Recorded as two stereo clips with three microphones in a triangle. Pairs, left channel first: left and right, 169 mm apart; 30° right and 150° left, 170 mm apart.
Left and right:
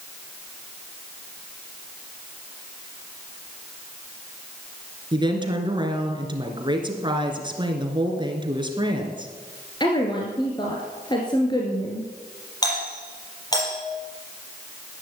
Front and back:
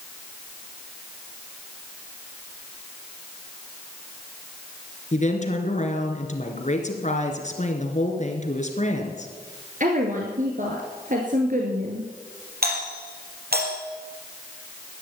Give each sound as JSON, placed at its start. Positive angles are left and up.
{"t": 5.1, "sound": "a woman speaking", "azimuth_deg": -40, "distance_m": 2.5}
{"t": 9.8, "sound": "a woman speaking", "azimuth_deg": 145, "distance_m": 1.9}
{"t": 12.6, "sound": "a doorbell", "azimuth_deg": 155, "distance_m": 5.0}